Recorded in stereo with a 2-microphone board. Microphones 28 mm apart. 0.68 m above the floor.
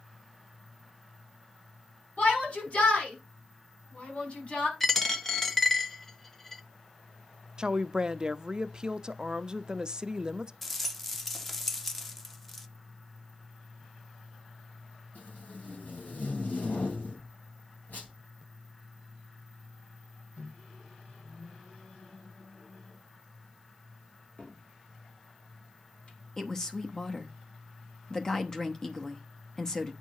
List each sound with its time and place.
2.2 s a shout: 65° left (ahead or behind), 6 m; by 4.7 s 55° left (ahead or behind), 5 m
4.8 s a dropped coin: 15° left (ahead or behind), 0.9 m
7.6 s a woman speaking: 30° right (ahead or behind), 0.5 m
10.6 s a rattle: 5° left (ahead or behind), 0.7 m
15.2 s tape being pulled: 80° left, 2.5 m
20.4 s a microwave: 80° left, 4.5 m
24.4 s a cupboard door: 45° left (ahead or behind), 1.9 m
26.4 s a woman speaking: 20° left (ahead or behind), 0.8 m